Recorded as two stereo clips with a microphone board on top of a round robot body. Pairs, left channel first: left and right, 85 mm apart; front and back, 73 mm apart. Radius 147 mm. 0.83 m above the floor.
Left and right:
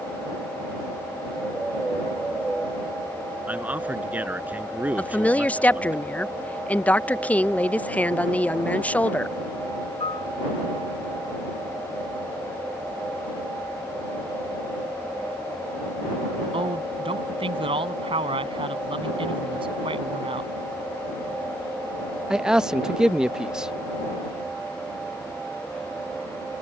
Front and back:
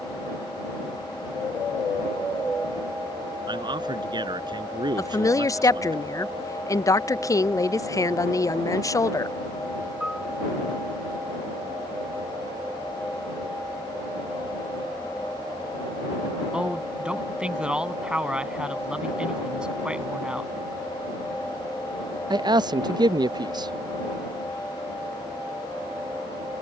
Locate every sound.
3.5 s a man speaking: 160° right
5.0 s a woman speaking: 20° left
10.0 s a piano: 100° left
16.5 s a man speaking: 105° right
22.3 s a man speaking: 170° right